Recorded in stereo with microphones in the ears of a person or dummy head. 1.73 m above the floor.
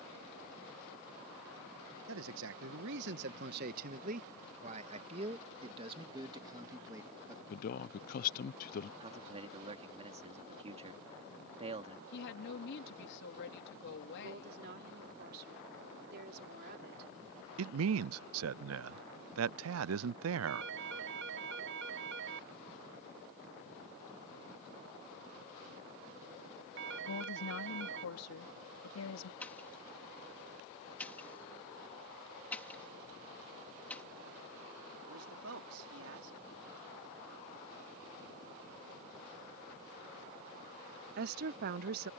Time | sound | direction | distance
2.1 | a man speaking | 75° right (ahead or behind) | ?
7.5 | a man speaking | 55° left (ahead or behind) | ?
9.0 | a man speaking | 35° right (ahead or behind) | ?
12.1 | a woman speaking | 70° left (ahead or behind) | ?
14.2 | a woman speaking | 50° right (ahead or behind) | ?
17.6 | a man speaking | 80° right | ?
20.5 | a phone ringing | 60° right (ahead or behind) | ?
27.1 | a woman speaking | 80° left | ?
29.4 | a pop | centre (ahead or behind) | ?
35.1 | a man speaking | 75° right (ahead or behind) | ?
41.2 | a woman speaking | 55° right (ahead or behind) | ?